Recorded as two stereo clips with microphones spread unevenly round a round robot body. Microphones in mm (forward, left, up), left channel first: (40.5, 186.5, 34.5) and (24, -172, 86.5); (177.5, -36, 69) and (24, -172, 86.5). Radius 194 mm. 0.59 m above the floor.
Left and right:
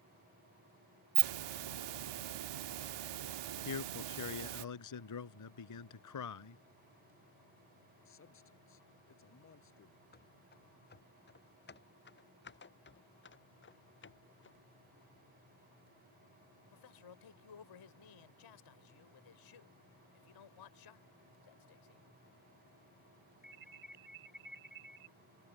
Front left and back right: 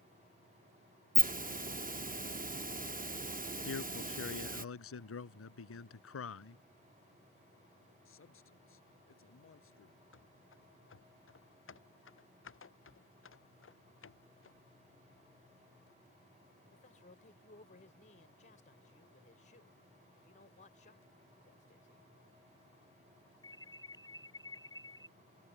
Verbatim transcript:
Here Pulcheria Alexandrovna began to cry. Substance. It's a monster. Professor will take you over his knee and chastise you with his shoe if you don't watch sharp.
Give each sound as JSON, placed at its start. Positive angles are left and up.
{"t": 1.1, "sound": "a hiss", "azimuth_deg": -85}
{"t": 3.6, "sound": "a man speaking", "azimuth_deg": 45}
{"t": 8.1, "sound": "a man speaking", "azimuth_deg": 35}
{"t": 10.1, "sound": "running footsteps", "azimuth_deg": 20}
{"t": 16.7, "sound": "a man speaking", "azimuth_deg": 100}
{"t": 23.4, "sound": "an alarm", "azimuth_deg": -30}